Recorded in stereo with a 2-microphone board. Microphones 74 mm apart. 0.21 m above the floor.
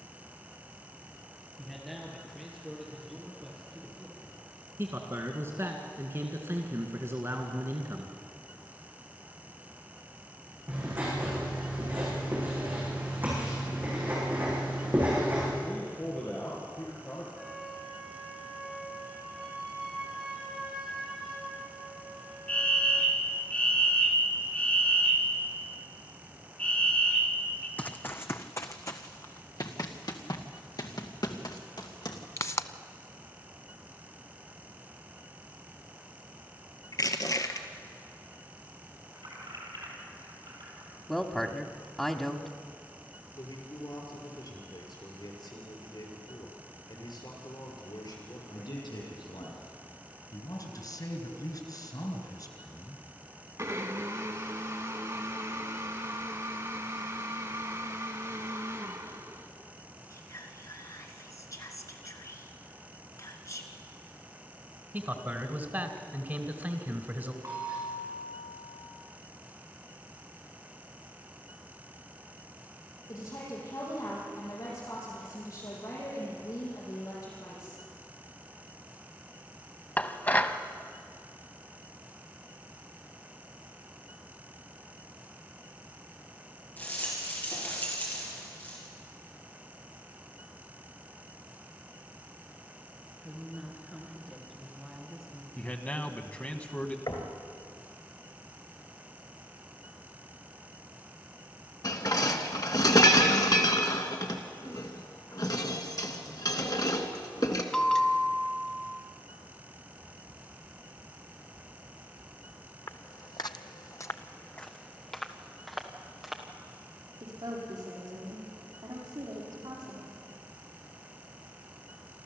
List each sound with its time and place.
1.6 s a man speaking: centre (ahead or behind), 4.5 m
4.8 s a man speaking: 35° right (ahead or behind), 1.9 m
10.7 s writing: 25° right (ahead or behind), 8.5 m
15.6 s a man speaking: 30° left (ahead or behind), 3.5 m
17.4 s a flute: 5° right (ahead or behind), 9 m
22.5 s a fire alarm: 20° left (ahead or behind), 1.9 m
27.8 s running footsteps: 20° left (ahead or behind), 0.8 m; by 32.2 s 65° left (ahead or behind), 3 m
32.4 s a pop: 45° left (ahead or behind), 0.6 m
36.9 s crushing: 50° left (ahead or behind), 1.3 m
39.1 s keys jangling: 75° right (ahead or behind), 4 m
41.1 s a woman speaking: 5° left (ahead or behind), 1.0 m
43.4 s a man speaking: 70° left (ahead or behind), 4.5 m
48.5 s a man speaking: 80° left, 7 m
50.3 s a woman speaking: 60° left (ahead or behind), 3 m
53.6 s a blender: 45° right (ahead or behind), 1.5 m
60.1 s whispering: 50° left (ahead or behind), 2.5 m
64.9 s a man speaking: 25° right (ahead or behind), 1.5 m
67.4 s a bell: 45° right (ahead or behind), 6.5 m
73.1 s a woman speaking: 50° left (ahead or behind), 6.5 m
80.0 s dishes clattering: 25° left (ahead or behind), 0.9 m
86.8 s a rattle: 25° left (ahead or behind), 5 m
93.2 s a woman speaking: centre (ahead or behind), 3.5 m
95.5 s a man speaking: 20° left (ahead or behind), 1.3 m
97.1 s knocking: 65° left (ahead or behind), 2.5 m
101.8 s dishes clattering: 55° left (ahead or behind), 1.6 m
107.7 s a bell: 10° left (ahead or behind), 1.5 m
110.0 s footsteps: 50° right (ahead or behind), 9 m; by 112.8 s 60° right (ahead or behind), 12.5 m
112.9 s footsteps: 45° left (ahead or behind), 1.0 m; by 116.4 s centre (ahead or behind), 2.5 m
117.2 s a woman speaking: 65° right (ahead or behind), 7.5 m